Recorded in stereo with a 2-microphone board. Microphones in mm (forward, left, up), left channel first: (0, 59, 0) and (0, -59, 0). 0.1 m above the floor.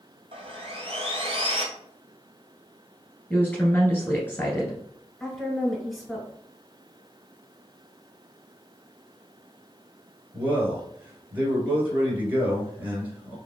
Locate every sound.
0.3 s sawing: 50° right (ahead or behind), 1.2 m
3.3 s a woman speaking: 15° left (ahead or behind), 1.5 m
5.2 s a woman speaking: centre (ahead or behind), 1.1 m
10.3 s a man speaking: 15° right (ahead or behind), 1.8 m